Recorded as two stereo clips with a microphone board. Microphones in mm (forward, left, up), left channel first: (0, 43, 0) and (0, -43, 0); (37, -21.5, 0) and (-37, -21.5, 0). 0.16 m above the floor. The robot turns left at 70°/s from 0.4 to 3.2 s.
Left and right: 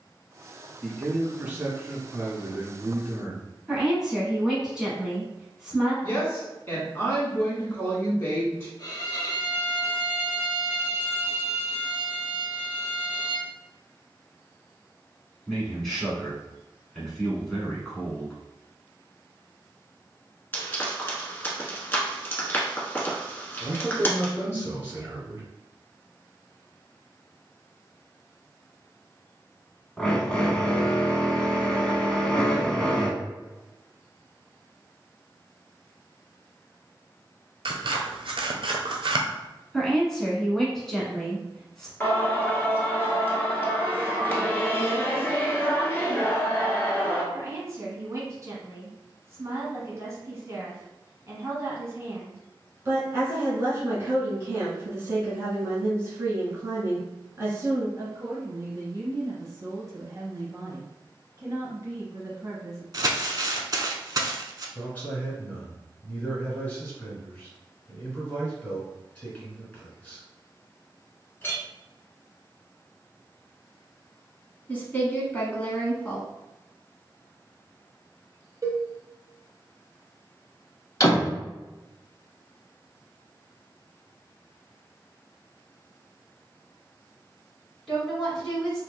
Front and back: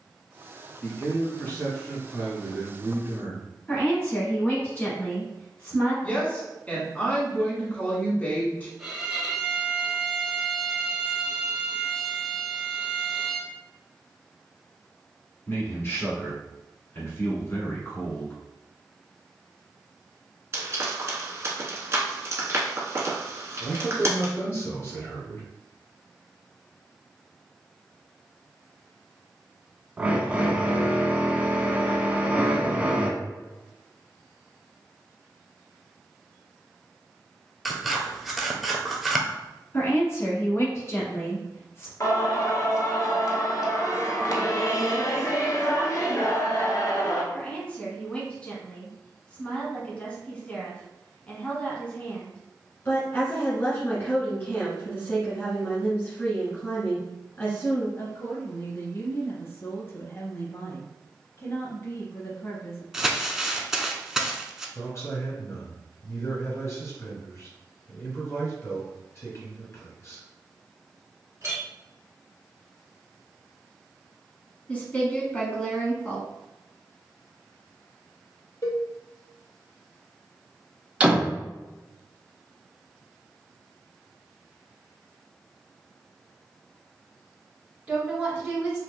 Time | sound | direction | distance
0.8 | a man speaking | 5° left | 1.7 m
3.7 | a woman speaking | 15° right | 1.7 m
6.0 | a woman speaking | 50° left | 1.2 m
8.8 | a violin | 95° left | 1.3 m
15.5 | a man speaking | 5° left | 1.4 m
20.5 | frying | 145° left | 1.2 m
23.6 | a man speaking | 30° right | 1.9 m
30.0 | a drill | 155° left | 0.6 m
37.6 | scissors | 90° right | 0.7 m
39.7 | a woman speaking | 10° left | 1.2 m
42.0 | singing | 30° left | 0.8 m
47.3 | a woman speaking | 65° right | 1.5 m
52.9 | a woman speaking | 45° right | 1.5 m
58.0 | a woman speaking | 45° right | 2.0 m
62.9 | crumpling | 95° right | 0.6 m
64.8 | a man speaking | 20° left | 1.9 m
71.4 | a clink | 145° left | 1.5 m
74.7 | a woman speaking | 45° left | 1.1 m
78.6 | a cowbell | 35° right | 0.6 m
81.0 | a door slam | 115° left | 1.0 m
87.9 | a woman speaking | 175° left | 1.7 m